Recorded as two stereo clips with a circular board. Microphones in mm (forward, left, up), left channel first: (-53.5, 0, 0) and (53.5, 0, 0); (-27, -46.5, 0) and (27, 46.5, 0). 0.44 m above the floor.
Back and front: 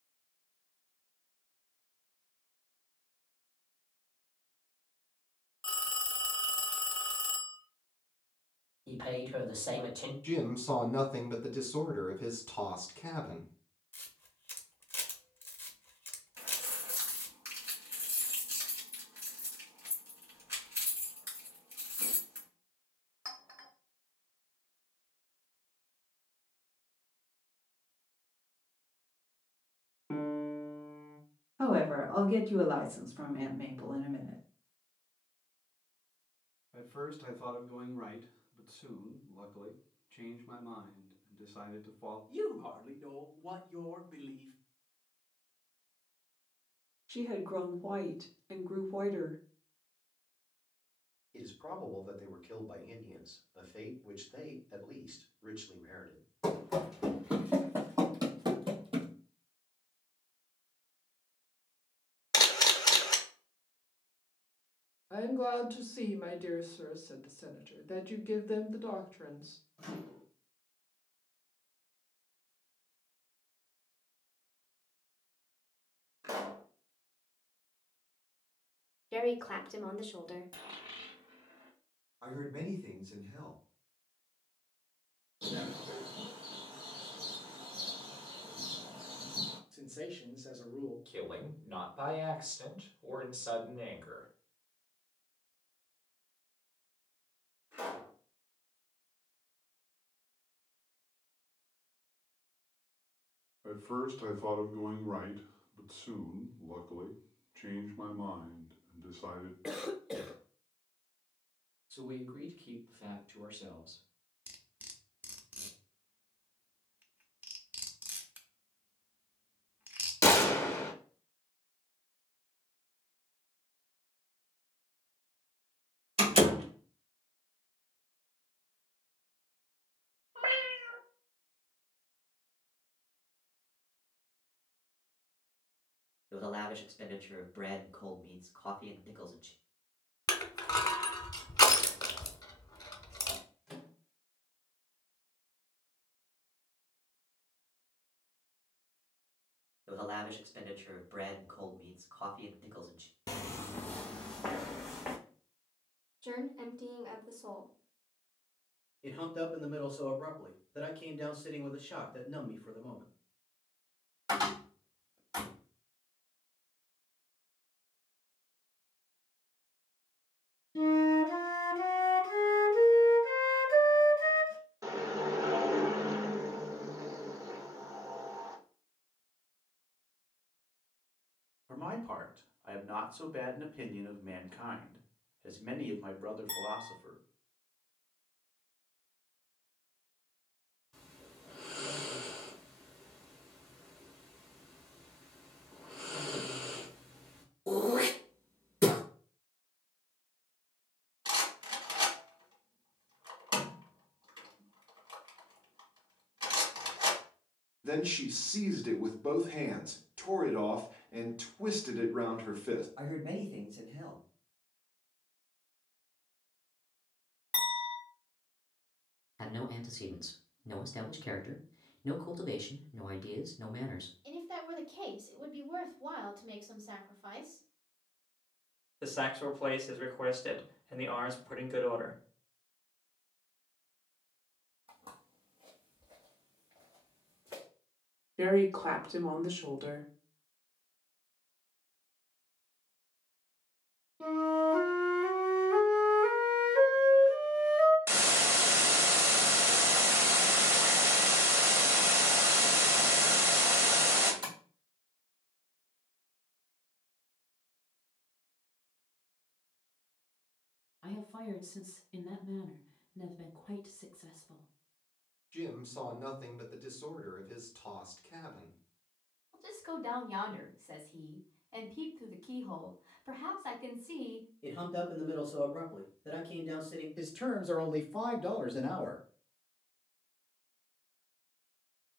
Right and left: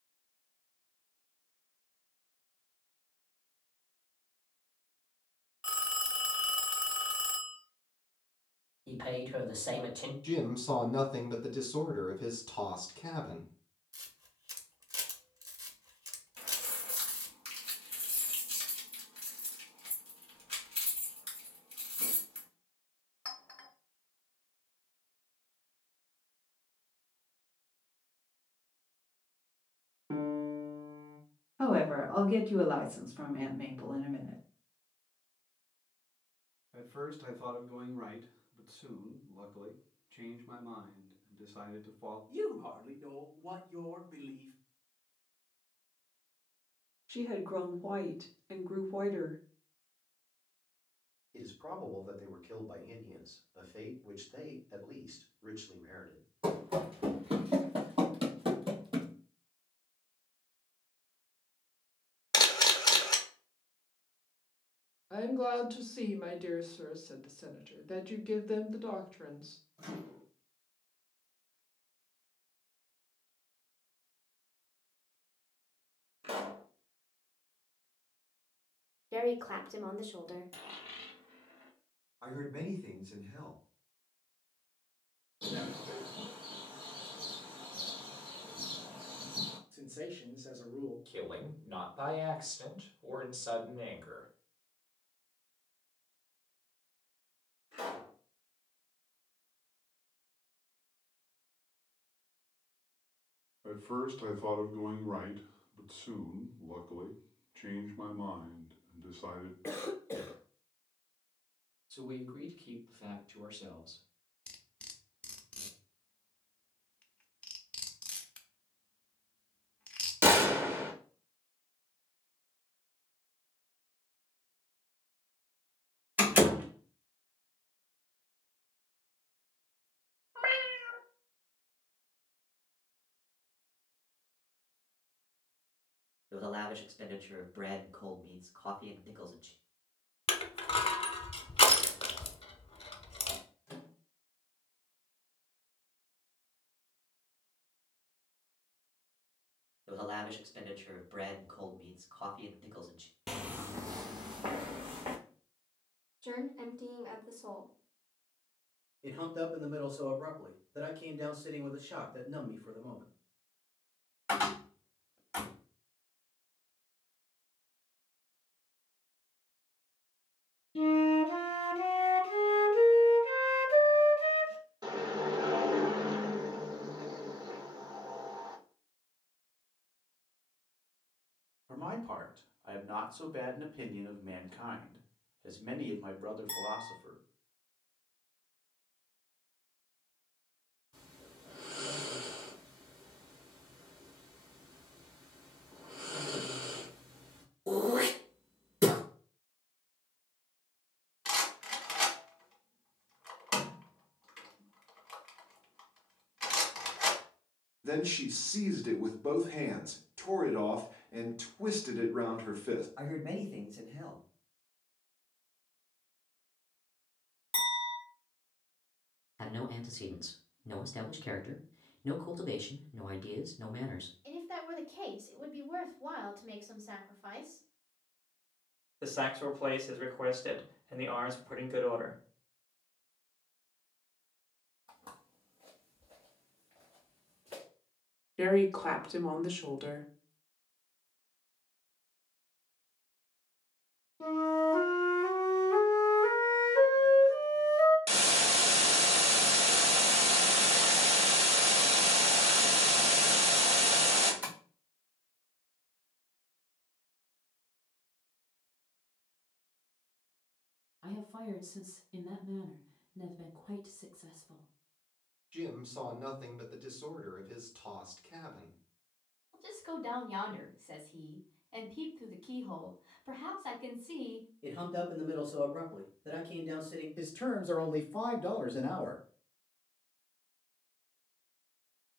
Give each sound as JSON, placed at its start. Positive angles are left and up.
{"t": 5.6, "sound": "a phone ringing", "azimuth_deg": 140, "distance_m": 0.8}
{"t": 8.9, "sound": "a man speaking", "azimuth_deg": 40, "distance_m": 2.0}
{"t": 10.2, "sound": "a man speaking", "azimuth_deg": -125, "distance_m": 1.1}
{"t": 13.9, "sound": "a camera shutter", "azimuth_deg": 110, "distance_m": 0.6}
{"t": 16.4, "sound": "keys jangling", "azimuth_deg": 65, "distance_m": 1.6}
{"t": 23.2, "sound": "a clink", "azimuth_deg": -55, "distance_m": 0.9}
{"t": 30.1, "sound": "a piano", "azimuth_deg": 100, "distance_m": 1.0}
{"t": 31.6, "sound": "a woman speaking", "azimuth_deg": 15, "distance_m": 0.9}
{"t": 36.7, "sound": "a man speaking", "azimuth_deg": 105, "distance_m": 1.7}
{"t": 42.3, "sound": "a man speaking", "azimuth_deg": 75, "distance_m": 1.0}
{"t": 47.1, "sound": "a woman speaking", "azimuth_deg": 30, "distance_m": 0.9}
{"t": 51.3, "sound": "a man speaking", "azimuth_deg": 75, "distance_m": 1.6}
{"t": 56.4, "sound": "running footsteps", "azimuth_deg": 95, "distance_m": 1.5}
{"t": 62.3, "sound": "a camera shutter", "azimuth_deg": -150, "distance_m": 0.5}
{"t": 65.1, "sound": "a woman speaking", "azimuth_deg": 170, "distance_m": 0.7}
{"t": 69.8, "sound": "a microwave", "azimuth_deg": 105, "distance_m": 1.8}
{"t": 76.2, "sound": "a pop", "azimuth_deg": 55, "distance_m": 0.6}
{"t": 79.1, "sound": "a woman speaking", "azimuth_deg": 100, "distance_m": 0.9}
{"t": 80.5, "sound": "a dropped coin", "azimuth_deg": 45, "distance_m": 2.0}
{"t": 82.2, "sound": "a man speaking", "azimuth_deg": 25, "distance_m": 2.0}
{"t": 85.4, "sound": "a bird", "azimuth_deg": 25, "distance_m": 1.6}
{"t": 89.7, "sound": "a man speaking", "azimuth_deg": 80, "distance_m": 0.8}
{"t": 91.0, "sound": "a man speaking", "azimuth_deg": 75, "distance_m": 1.6}
{"t": 97.7, "sound": "a pop", "azimuth_deg": 70, "distance_m": 2.5}
{"t": 103.6, "sound": "a man speaking", "azimuth_deg": 50, "distance_m": 1.8}
{"t": 109.6, "sound": "a cough", "azimuth_deg": -85, "distance_m": 0.9}
{"t": 111.9, "sound": "a man speaking", "azimuth_deg": 60, "distance_m": 1.7}
{"t": 114.5, "sound": "cutlery clinking", "azimuth_deg": -55, "distance_m": 0.5}
{"t": 120.2, "sound": "a gunshot", "azimuth_deg": 125, "distance_m": 0.7}
{"t": 126.2, "sound": "a door slam", "azimuth_deg": -15, "distance_m": 1.2}
{"t": 130.3, "sound": "a cat meowing", "azimuth_deg": -5, "distance_m": 0.8}
{"t": 136.3, "sound": "a man speaking", "azimuth_deg": 110, "distance_m": 2.0}
{"t": 140.3, "sound": "crushing", "azimuth_deg": -130, "distance_m": 0.6}
{"t": 143.7, "sound": "a microwave", "azimuth_deg": -100, "distance_m": 1.0}
{"t": 149.9, "sound": "a man speaking", "azimuth_deg": 65, "distance_m": 1.7}
{"t": 153.3, "sound": "footsteps", "azimuth_deg": 150, "distance_m": 0.5}
{"t": 156.2, "sound": "a woman speaking", "azimuth_deg": 30, "distance_m": 1.1}
{"t": 159.0, "sound": "a man speaking", "azimuth_deg": 105, "distance_m": 1.1}
{"t": 164.3, "sound": "a cupboard door", "azimuth_deg": 5, "distance_m": 1.8}
{"t": 170.8, "sound": "a flute", "azimuth_deg": -125, "distance_m": 0.9}
{"t": 174.8, "sound": "a whoosh", "azimuth_deg": 45, "distance_m": 0.6}
{"t": 181.7, "sound": "a man speaking", "azimuth_deg": 70, "distance_m": 1.2}
{"t": 186.5, "sound": "a clink", "azimuth_deg": 55, "distance_m": 2.0}
{"t": 190.9, "sound": "snoring", "azimuth_deg": 95, "distance_m": 1.2}
{"t": 197.7, "sound": "throat clearing", "azimuth_deg": 110, "distance_m": 2.0}
{"t": 201.2, "sound": "a rattle", "azimuth_deg": -25, "distance_m": 1.4}
{"t": 207.8, "sound": "a man speaking", "azimuth_deg": 55, "distance_m": 1.0}
{"t": 213.0, "sound": "a man speaking", "azimuth_deg": 0, "distance_m": 1.8}
{"t": 217.5, "sound": "a clink", "azimuth_deg": 80, "distance_m": 2.5}
{"t": 219.4, "sound": "a man speaking", "azimuth_deg": -165, "distance_m": 0.9}
{"t": 224.2, "sound": "a woman speaking", "azimuth_deg": 5, "distance_m": 1.4}
{"t": 229.0, "sound": "a man speaking", "azimuth_deg": 90, "distance_m": 1.2}
{"t": 234.9, "sound": "footsteps", "azimuth_deg": 25, "distance_m": 1.2}
{"t": 238.4, "sound": "a woman speaking", "azimuth_deg": -25, "distance_m": 0.9}
{"t": 244.2, "sound": "a flute", "azimuth_deg": -75, "distance_m": 0.9}
{"t": 248.1, "sound": "a hiss", "azimuth_deg": 65, "distance_m": 0.6}
{"t": 254.4, "sound": "tapping", "azimuth_deg": -10, "distance_m": 1.3}
{"t": 261.0, "sound": "a woman speaking", "azimuth_deg": 105, "distance_m": 1.9}
{"t": 265.5, "sound": "a man speaking", "azimuth_deg": 125, "distance_m": 1.1}
{"t": 269.5, "sound": "a woman speaking", "azimuth_deg": 55, "distance_m": 2.0}
{"t": 274.6, "sound": "a man speaking", "azimuth_deg": 110, "distance_m": 2.0}
{"t": 277.2, "sound": "a man speaking", "azimuth_deg": -80, "distance_m": 0.9}